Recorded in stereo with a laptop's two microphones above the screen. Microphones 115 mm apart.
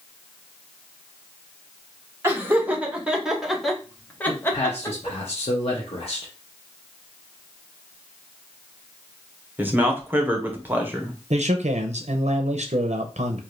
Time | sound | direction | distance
2.2 | laughter | 20° right (ahead or behind) | 1.8 m
4.3 | a man speaking | 55° left (ahead or behind) | 0.7 m
9.6 | a man speaking | 15° right (ahead or behind) | 1.3 m
11.3 | a man speaking | 65° right (ahead or behind) | 0.6 m